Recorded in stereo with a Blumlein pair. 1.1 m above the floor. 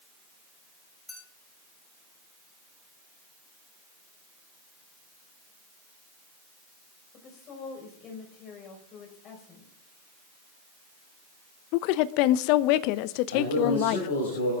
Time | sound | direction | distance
1.1 | a clink | 10° left | 8.5 m
7.1 | a woman speaking | 30° left | 5 m
11.7 | a woman speaking | 45° left | 0.6 m
13.3 | a man speaking | 65° left | 6 m